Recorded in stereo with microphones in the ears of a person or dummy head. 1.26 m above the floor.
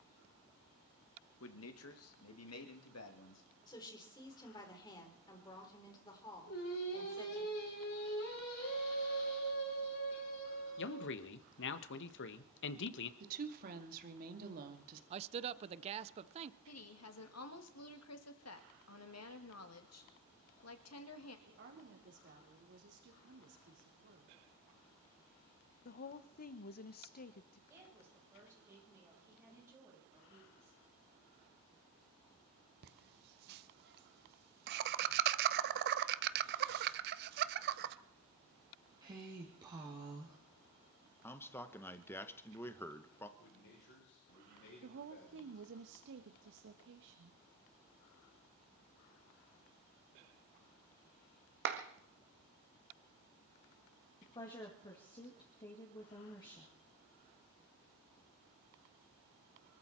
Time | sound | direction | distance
1.4 | a man speaking | 70° left (ahead or behind) | 1.9 m
3.7 | a woman speaking | 20° left (ahead or behind) | 4 m
6.5 | singing | 75° left (ahead or behind) | 7 m
10.8 | a man speaking | 65° left (ahead or behind) | 1.2 m
13.2 | a woman speaking | 50° right (ahead or behind) | 2 m
15.1 | a man speaking | 30° right (ahead or behind) | 0.5 m
16.7 | a woman speaking | 80° left | 2 m
21.5 | a woman speaking | 55° right (ahead or behind) | 4.5 m
25.9 | a woman speaking | 50° left (ahead or behind) | 0.8 m
27.7 | a woman speaking | 15° right (ahead or behind) | 9 m
32.8 | laughter | 55° right (ahead or behind) | 1.1 m
39.0 | a woman speaking | 15° right (ahead or behind) | 2.5 m
41.2 | a man speaking | 10° left (ahead or behind) | 1.3 m
43.4 | a man speaking | 65° left (ahead or behind) | 7.5 m
44.8 | a woman speaking | 65° right (ahead or behind) | 1.1 m
51.6 | a clap | 55° right (ahead or behind) | 1.7 m
54.2 | a woman speaking | 25° left (ahead or behind) | 2 m